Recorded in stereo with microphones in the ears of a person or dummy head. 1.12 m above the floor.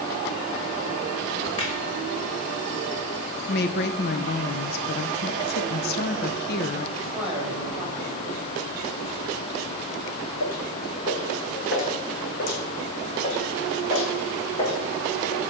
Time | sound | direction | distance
1.4 | a crack | 30° left (ahead or behind) | 2.5 m
3.5 | a woman speaking | 45° left (ahead or behind) | 0.7 m
7.0 | a man speaking | centre (ahead or behind) | 7 m
10.4 | footsteps | 70° left (ahead or behind) | 4.5 m